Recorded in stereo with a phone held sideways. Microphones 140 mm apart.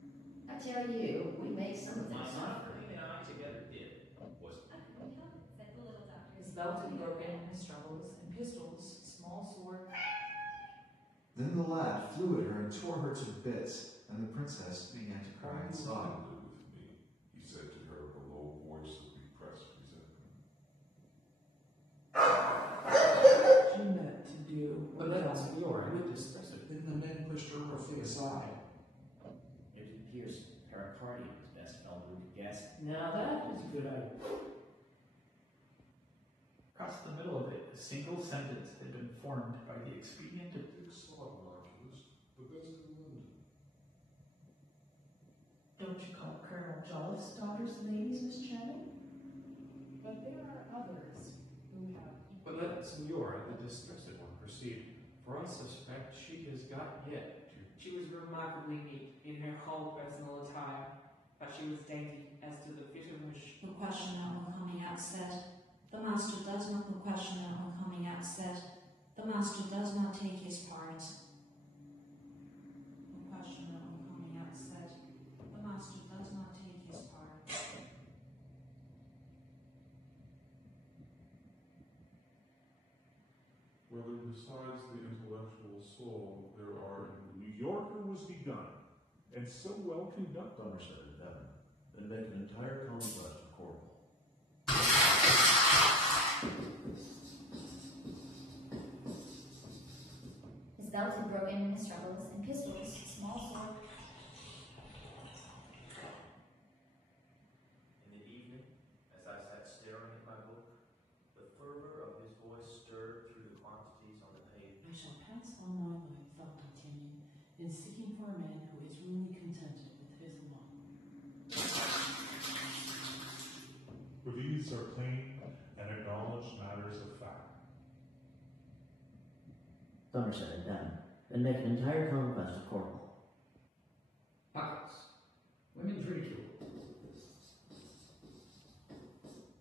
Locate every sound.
0.5 s a woman speaking: 35° left (ahead or behind), 0.8 m
2.1 s a man speaking: 65° right (ahead or behind), 0.9 m
4.7 s a woman speaking: 50° right (ahead or behind), 1.3 m
6.4 s a woman speaking: 40° right (ahead or behind), 0.8 m
9.9 s a cat meowing: 20° right (ahead or behind), 1.1 m
11.3 s a man speaking: 20° right (ahead or behind), 1.2 m
15.4 s a man speaking: 60° right (ahead or behind), 1.0 m
22.1 s a dog barking: 5° left (ahead or behind), 0.7 m
23.6 s a woman speaking: 55° right (ahead or behind), 0.5 m
25.0 s a man speaking: 35° right (ahead or behind), 0.5 m
26.7 s a woman speaking: 40° right (ahead or behind), 0.8 m
29.7 s a man speaking: 60° right (ahead or behind), 0.6 m
32.8 s a woman speaking: 80° left, 1.1 m
34.1 s a whoosh: 35° right (ahead or behind), 1.0 m
36.8 s a man speaking: 30° right (ahead or behind), 0.8 m
40.7 s a man speaking: centre (ahead or behind), 1.2 m
45.8 s a woman speaking: 20° right (ahead or behind), 1.1 m
50.0 s a woman speaking: 65° right (ahead or behind), 0.8 m
52.5 s a man speaking: 70° right (ahead or behind), 1.1 m
57.8 s a woman speaking: 65° left (ahead or behind), 0.7 m
63.6 s a woman speaking: 70° right (ahead or behind), 0.8 m
66.9 s a woman speaking: 75° right (ahead or behind), 0.6 m
73.1 s a woman speaking: centre (ahead or behind), 1.7 m
77.5 s tearing paper: 10° right (ahead or behind), 1.2 m
83.9 s a man speaking: 5° left (ahead or behind), 1.2 m
87.3 s a man speaking: 25° right (ahead or behind), 0.8 m
90.6 s a man speaking: 40° left (ahead or behind), 0.6 m
93.0 s a dropped coin: 35° right (ahead or behind), 0.8 m
94.7 s crumpling: 5° left (ahead or behind), 1.8 m
96.4 s writing: 15° right (ahead or behind), 1.1 m
100.8 s a woman speaking: 80° right, 0.7 m
102.7 s chewing: 50° left (ahead or behind), 0.6 m
108.0 s a man speaking: 45° right (ahead or behind), 1.4 m
114.8 s a woman speaking: 75° right (ahead or behind), 1.0 m
121.5 s crumpling: 40° left (ahead or behind), 0.7 m
124.2 s a man speaking: 35° right (ahead or behind), 1.4 m
130.1 s a man speaking: 25° right (ahead or behind), 0.9 m
134.5 s a man speaking: 65° left (ahead or behind), 0.6 m
136.6 s writing: 5° left (ahead or behind), 1.8 m